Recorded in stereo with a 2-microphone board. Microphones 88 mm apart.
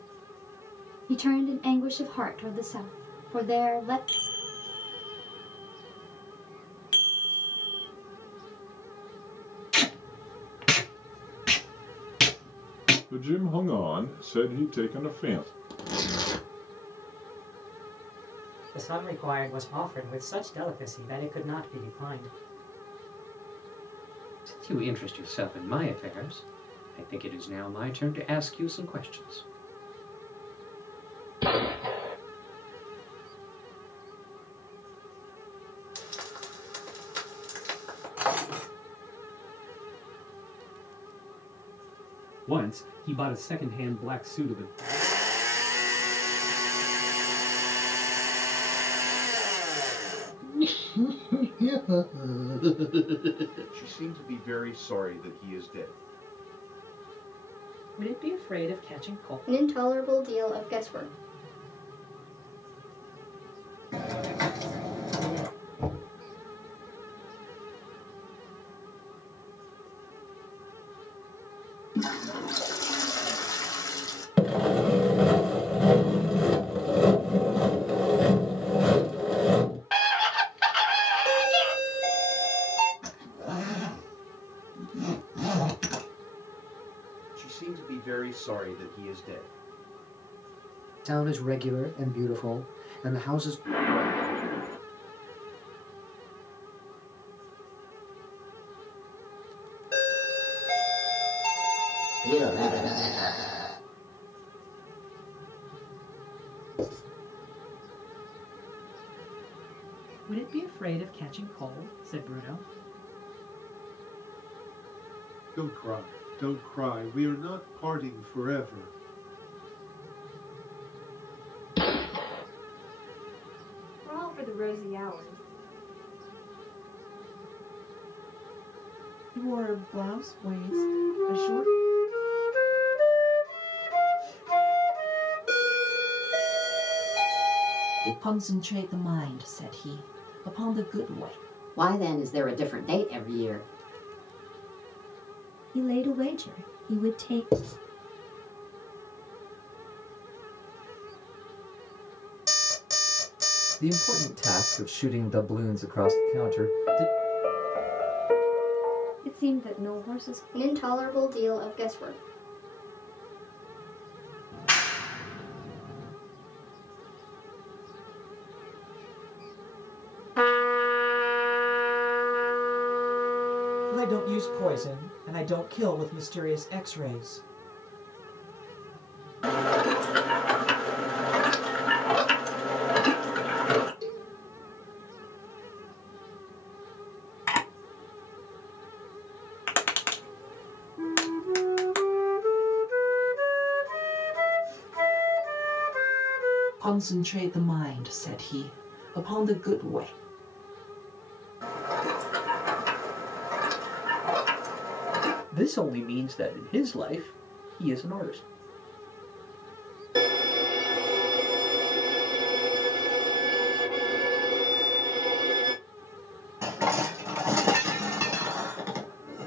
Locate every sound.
1.1 s a woman speaking: 20° right (ahead or behind), 1.5 m
4.1 s a chime: 60° left (ahead or behind), 0.6 m
9.7 s tape being pulled: 5° left (ahead or behind), 0.9 m
13.1 s a man speaking: 20° right (ahead or behind), 1.5 m
15.7 s tearing paper: 55° left (ahead or behind), 0.9 m
18.7 s a man speaking: 45° right (ahead or behind), 1.5 m
24.5 s a man speaking: 15° left (ahead or behind), 1.1 m
31.4 s a gunshot: 50° right (ahead or behind), 1.4 m
36.0 s frying: 25° right (ahead or behind), 2 m
38.2 s a drawer: 20° right (ahead or behind), 0.6 m
42.5 s a man speaking: 35° right (ahead or behind), 2 m
44.8 s a blender: 35° right (ahead or behind), 0.7 m
50.4 s laughter: 20° right (ahead or behind), 1.1 m
53.7 s a man speaking: 20° left (ahead or behind), 1.4 m
58.0 s a man speaking: 15° right (ahead or behind), 1.9 m
59.5 s a woman speaking: 15° right (ahead or behind), 1.6 m
63.9 s a hiss: 45° right (ahead or behind), 2 m
65.8 s knocking: 25° right (ahead or behind), 2.0 m
72.0 s a toilet flushing: 45° left (ahead or behind), 0.5 m
74.4 s sawing: 5° right (ahead or behind), 0.8 m
79.9 s a scream: centre (ahead or behind), 1.4 m
81.2 s a doorbell: 25° left (ahead or behind), 1.8 m
83.0 s a zipper: 5° right (ahead or behind), 1.5 m
87.4 s a man speaking: 35° right (ahead or behind), 1.6 m
91.0 s a man speaking: 10° right (ahead or behind), 1.1 m
93.7 s a whoosh: 35° left (ahead or behind), 0.9 m
99.9 s a doorbell: 20° left (ahead or behind), 2.5 m
106.8 s writing: 15° right (ahead or behind), 1.8 m
110.3 s a man speaking: 5° right (ahead or behind), 1.2 m
115.6 s a man speaking: 20° left (ahead or behind), 1.2 m
121.8 s a gunshot: 65° left (ahead or behind), 0.8 m
124.0 s a woman speaking: 20° left (ahead or behind), 1.0 m
129.3 s a woman speaking: 15° left (ahead or behind), 1.1 m
130.7 s a flute: 55° left (ahead or behind), 1.0 m
135.5 s a doorbell: 10° right (ahead or behind), 1.6 m
138.2 s a woman speaking: 45° right (ahead or behind), 2 m
141.8 s a woman speaking: 20° left (ahead or behind), 1.3 m
145.7 s a woman speaking: 35° right (ahead or behind), 2 m
147.5 s writing: 5° left (ahead or behind), 1.0 m
152.5 s an alarm clock: 45° right (ahead or behind), 1.6 m
153.8 s a man speaking: 25° left (ahead or behind), 1.9 m
156.0 s a piano: 10° left (ahead or behind), 0.5 m
159.2 s a woman speaking: 20° left (ahead or behind), 1.1 m
160.5 s a woman speaking: 30° left (ahead or behind), 1.7 m
164.5 s a clap: 20° left (ahead or behind), 1.2 m
170.4 s a trumpet: 15° left (ahead or behind), 1.1 m
173.9 s a man speaking: 55° right (ahead or behind), 1.7 m
179.4 s dishes clattering: 5° left (ahead or behind), 0.8 m
184.0 s a cowbell: 50° right (ahead or behind), 1.3 m
187.5 s a camera shutter: 35° left (ahead or behind), 0.7 m
189.7 s tapping: 25° left (ahead or behind), 0.8 m
191.0 s a flute: 35° right (ahead or behind), 0.5 m
196.8 s a woman speaking: 35° right (ahead or behind), 2.0 m
201.6 s dishes clattering: 40° right (ahead or behind), 1.0 m
205.5 s a man speaking: 5° left (ahead or behind), 1.2 m
210.2 s a violin: 65° right (ahead or behind), 1.0 m
216.6 s dishes clattering: 35° right (ahead or behind), 0.9 m